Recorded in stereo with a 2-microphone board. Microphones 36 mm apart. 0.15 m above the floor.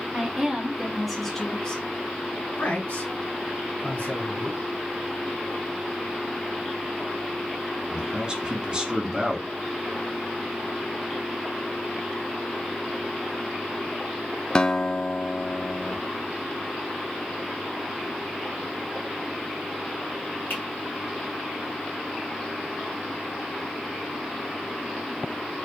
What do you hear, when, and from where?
0.1 s a woman speaking: 20° right (ahead or behind), 1.3 m; by 1.8 s 25° left (ahead or behind), 1.3 m
2.6 s a man speaking: 50° left (ahead or behind), 2 m
7.9 s a man speaking: 25° right (ahead or behind), 1.1 m
14.6 s a guitar: 20° left (ahead or behind), 0.5 m
20.5 s a finger snap: 55° left (ahead or behind), 1.7 m